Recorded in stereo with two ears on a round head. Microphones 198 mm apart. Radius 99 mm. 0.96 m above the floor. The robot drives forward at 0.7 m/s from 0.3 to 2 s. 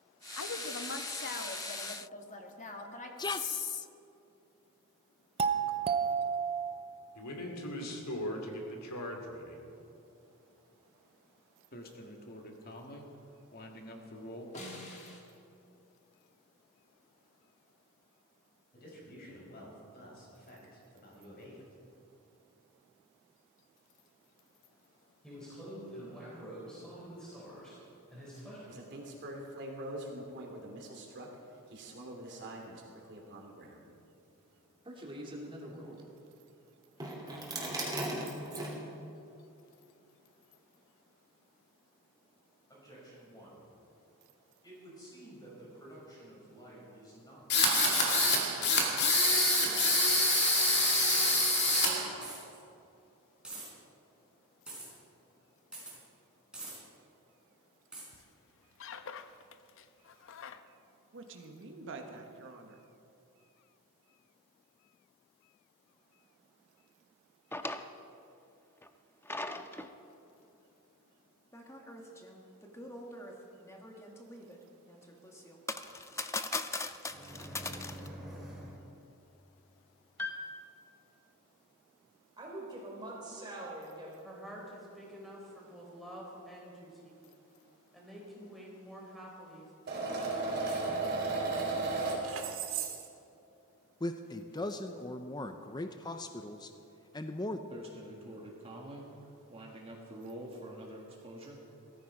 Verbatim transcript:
I would give a month's salary to get a look at those letters now, but I... Yes! He went into his store to get the charge ready. Thurston retorted calmly, winding up the roll. The distribution of wealth thus affects the value of agents. He was clothed in a white robe spotted with stars, and his flesh... As a faint spurt of flame rose from the point where the missile struck, he swung over the side and was quickly upon the ground. Hercules in the netherworld. Objection one. It would seem that the production of light is not... What do you mean by that, Your Honor? Back on Earth, Jim. The good old Earth. Never again to leave it, answered Lucille. I would give a month's salary to get her heart is big enough for both love and duty, and they can wait more happily. With a dozen or more great hospitals and more... Thurston retorted calmly, winding up the roll for another exposure.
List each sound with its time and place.
0.4 s a woman speaking: 70° left (ahead or behind), 1.0 m; by 3.1 s 35° left (ahead or behind), 1.6 m
3.2 s a woman speaking: 20° left (ahead or behind), 0.5 m
5.4 s a doorbell: 25° right (ahead or behind), 0.7 m
7.2 s a man speaking: 85° left, 2.5 m
11.7 s a man speaking: 45° left (ahead or behind), 1.9 m
14.6 s a snare drum: 30° left (ahead or behind), 2.0 m
18.7 s a man speaking: 45° left (ahead or behind), 5 m
25.2 s a man speaking: 5° left (ahead or behind), 4 m
28.7 s a man speaking: 55° right (ahead or behind), 3 m
34.9 s a man speaking: 25° right (ahead or behind), 3 m
37.0 s dripping: 20° right (ahead or behind), 3 m
42.7 s a man speaking: 20° left (ahead or behind), 6.5 m
47.5 s a drill: 50° left (ahead or behind), 2.5 m
52.2 s a dropped coin: 5° right (ahead or behind), 5.5 m
58.1 s a squeak: 60° left (ahead or behind), 0.6 m
61.1 s a woman speaking: 60° right (ahead or behind), 1.6 m
67.5 s a drawer: 10° left (ahead or behind), 0.6 m
71.5 s a woman speaking: 15° left (ahead or behind), 1.9 m
75.7 s a dropped coin: 15° left (ahead or behind), 0.5 m
77.1 s a microwave: centre (ahead or behind), 3 m
80.2 s a piano: 10° left (ahead or behind), 1.3 m
82.4 s a woman speaking: 20° right (ahead or behind), 4.5 m
84.2 s a woman speaking: centre (ahead or behind), 4 m
89.9 s a drill: 45° right (ahead or behind), 4.5 m
92.2 s keys jangling: 65° right (ahead or behind), 1.8 m
94.0 s a man speaking: 20° left (ahead or behind), 0.6 m
97.7 s a man speaking: 25° right (ahead or behind), 1.7 m